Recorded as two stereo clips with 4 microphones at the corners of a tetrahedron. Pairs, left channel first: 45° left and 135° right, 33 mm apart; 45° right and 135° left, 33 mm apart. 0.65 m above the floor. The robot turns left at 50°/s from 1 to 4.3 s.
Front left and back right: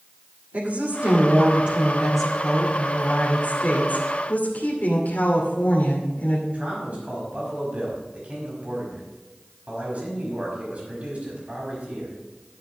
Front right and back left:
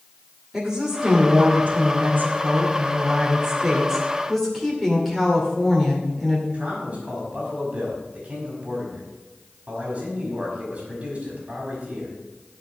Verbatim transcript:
Existing war between Mexico and the United States was keeping California in a... Trump was called Buffalo Bill, the king of border. While I was in New York, it was produced at the Bowery Theater.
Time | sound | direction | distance
0.5 | a woman speaking | 150° right | 2.5 m
6.5 | a man speaking | 175° right | 5 m